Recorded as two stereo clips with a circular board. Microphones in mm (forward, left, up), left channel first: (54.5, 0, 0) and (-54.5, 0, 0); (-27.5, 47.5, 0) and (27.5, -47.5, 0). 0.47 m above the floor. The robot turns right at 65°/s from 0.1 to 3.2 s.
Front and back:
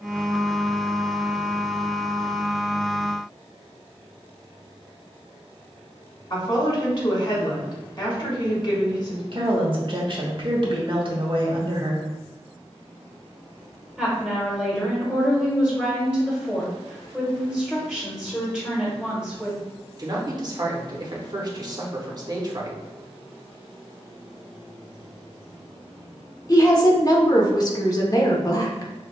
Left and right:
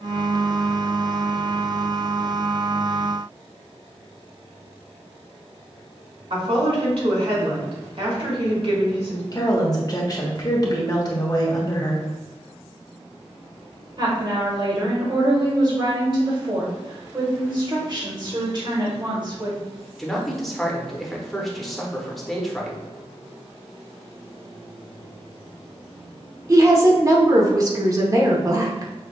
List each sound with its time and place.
6.3 s a woman speaking: 40° right, 1.7 m
9.3 s a woman speaking: 165° left, 1.1 m
14.0 s a woman speaking: 80° right, 1.2 m
20.0 s a man speaking: 150° right, 0.9 m
26.5 s a woman speaking: 25° right, 0.9 m